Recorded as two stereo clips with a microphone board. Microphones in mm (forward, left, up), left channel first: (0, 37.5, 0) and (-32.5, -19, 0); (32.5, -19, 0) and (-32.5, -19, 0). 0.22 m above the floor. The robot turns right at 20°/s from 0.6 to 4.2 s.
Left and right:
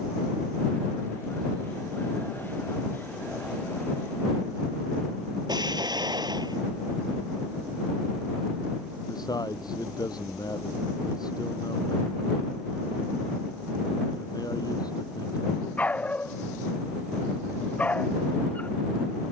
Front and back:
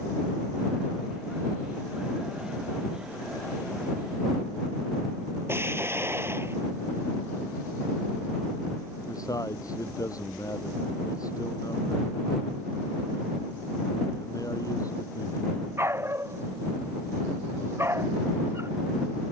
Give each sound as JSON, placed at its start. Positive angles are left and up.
{"t": 5.5, "sound": "an explosion", "azimuth_deg": -125}
{"t": 9.1, "sound": "a man speaking", "azimuth_deg": 35}
{"t": 15.8, "sound": "a dog barking", "azimuth_deg": 130}